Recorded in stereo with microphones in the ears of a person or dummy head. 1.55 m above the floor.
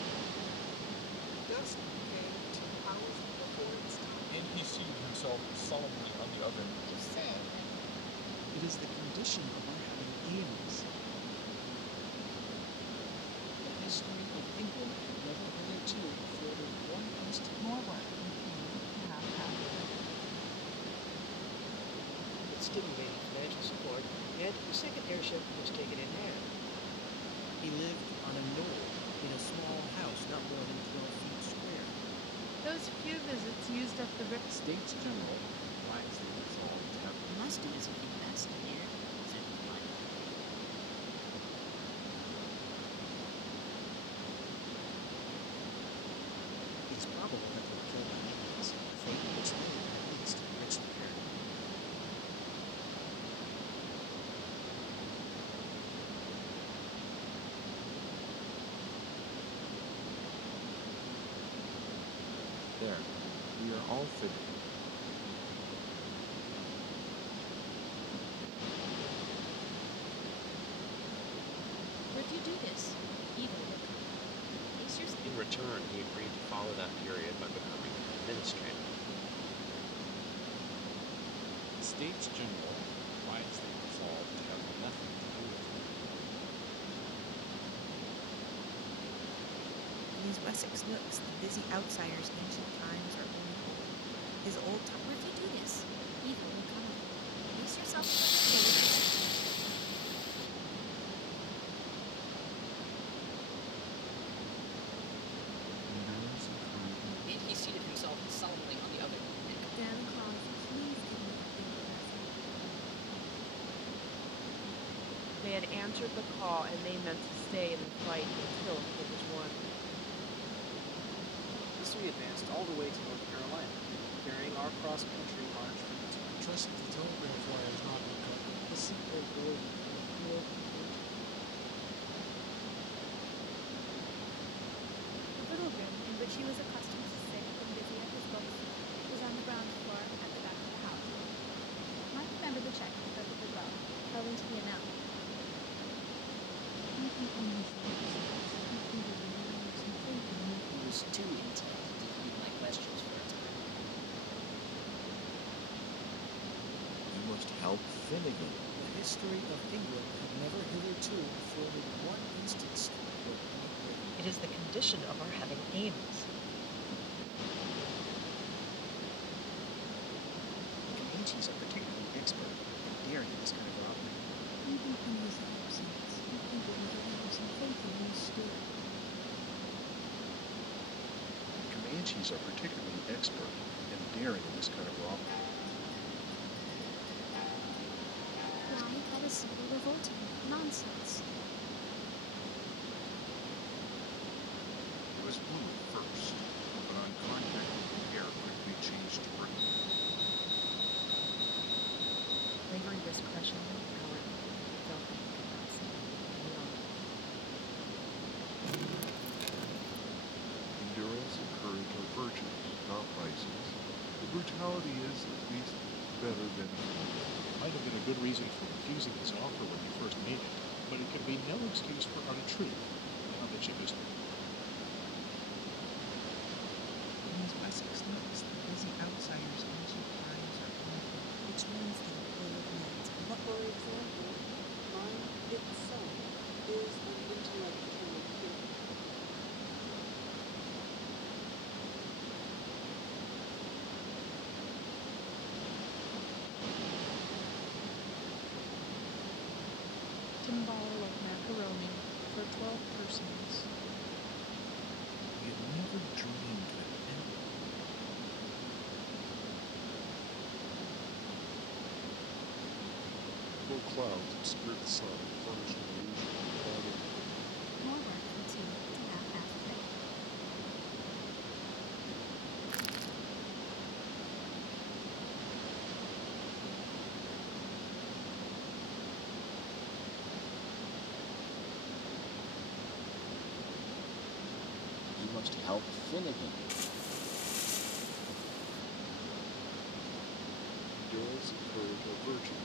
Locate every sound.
1.5 s a woman speaking: 85° left
4.3 s a man speaking: 40° left (ahead or behind)
6.8 s a woman speaking: 55° left (ahead or behind)
8.5 s a man speaking: 70° right (ahead or behind)
13.6 s a man speaking: 40° left (ahead or behind)
17.6 s a woman speaking: 15° left (ahead or behind)
22.5 s a man speaking: 35° left (ahead or behind)
27.6 s a man speaking: 50° left (ahead or behind)
32.6 s a woman speaking: centre (ahead or behind)
34.5 s a man speaking: 85° right
37.3 s a man speaking: 70° right (ahead or behind)
46.9 s a man speaking: 80° left
62.8 s a man speaking: 30° right (ahead or behind)
72.1 s a woman speaking: 45° left (ahead or behind)
75.2 s a man speaking: 5° left (ahead or behind)
81.8 s a man speaking: 40° right (ahead or behind)
90.2 s a woman speaking: 50° right (ahead or behind)
95.1 s a woman speaking: 75° right (ahead or behind)
98.0 s a hiss: 25° left (ahead or behind)
105.9 s a man speaking: 60° right (ahead or behind)
107.3 s a man speaking: 50° right (ahead or behind)
109.8 s a woman speaking: 75° left (ahead or behind)
115.4 s a woman speaking: 10° right (ahead or behind)
121.8 s a man speaking: 15° right (ahead or behind)
126.3 s a man speaking: 80° right
128.7 s a woman speaking: 55° left (ahead or behind)
135.4 s a woman speaking: 40° right (ahead or behind)
142.1 s a woman speaking: 20° left (ahead or behind)
147.0 s a woman speaking: 40° left (ahead or behind)
150.7 s a man speaking: 55° right (ahead or behind)
157.1 s a man speaking: 50° left (ahead or behind)
158.8 s a man speaking: 55° right (ahead or behind)
164.2 s a man speaking: 5° right (ahead or behind)
170.9 s a man speaking: 65° left (ahead or behind)
174.7 s a woman speaking: 65° left (ahead or behind)
181.6 s a man speaking: centre (ahead or behind)
185.3 s a chime: 60° left (ahead or behind)
188.7 s a woman speaking: 85° left
195.2 s a man speaking: 80° left
199.6 s a fire alarm: 65° left (ahead or behind)
202.7 s a woman speaking: 10° left (ahead or behind)
208.6 s dripping: 50° right (ahead or behind)
210.8 s a man speaking: centre (ahead or behind)
217.6 s a man speaking: 35° left (ahead or behind)
227.3 s a woman speaking: 65° left (ahead or behind)
231.4 s a woman speaking: 20° right (ahead or behind)
233.5 s a woman speaking: 35° right (ahead or behind)
250.4 s a woman speaking: 30° left (ahead or behind)
255.4 s a man speaking: 45° left (ahead or behind)
263.7 s a man speaking: 30° right (ahead or behind)
267.8 s a woman speaking: 55° left (ahead or behind)
272.7 s crushing: 40° right (ahead or behind)
285.2 s a man speaking: 25° left (ahead or behind)
286.7 s a splash: 50° left (ahead or behind)
290.9 s a man speaking: 50° left (ahead or behind)